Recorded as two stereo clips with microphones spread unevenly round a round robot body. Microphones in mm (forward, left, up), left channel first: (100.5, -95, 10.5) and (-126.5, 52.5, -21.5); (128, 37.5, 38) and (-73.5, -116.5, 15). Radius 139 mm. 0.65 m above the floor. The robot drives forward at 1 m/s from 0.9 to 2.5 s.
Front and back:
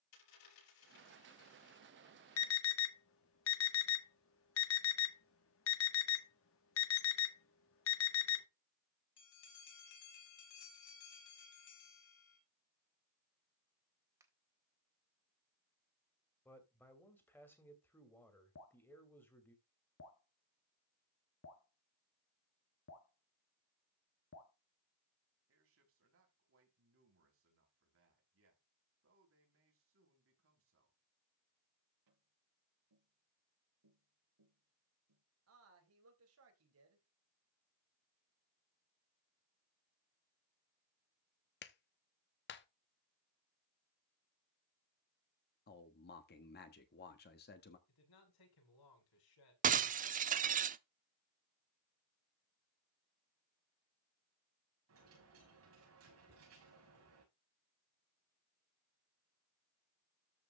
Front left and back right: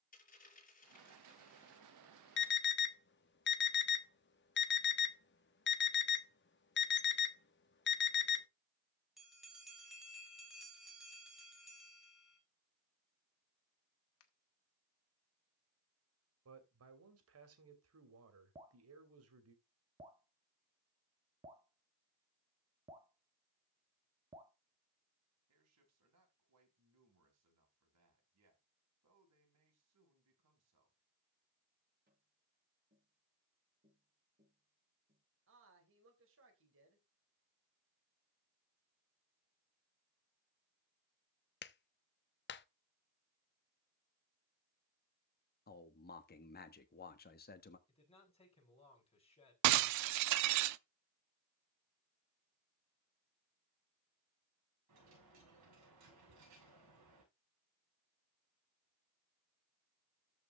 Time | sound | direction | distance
0.1 | a dropped coin | 20° right | 8 m
2.4 | an alarm | straight ahead | 1.4 m
9.2 | a bell | 55° right | 4 m
14.2 | a finger snap | 70° left | 1.7 m
16.4 | a man speaking | 115° right | 3 m
18.6 | dripping | 70° right | 1.4 m
25.5 | a man speaking | 175° right | 5 m
32.1 | tapping | 160° left | 5.5 m
35.5 | a man speaking | 175° left | 4 m
41.6 | a clap | 10° left | 0.8 m
45.7 | a man speaking | 5° left | 1.2 m
47.9 | a man speaking | 30° right | 6.5 m
49.6 | breaking glass | 155° right | 0.6 m
54.9 | a dropped coin | 175° right | 6 m
56.2 | a cupboard door | 160° right | 4 m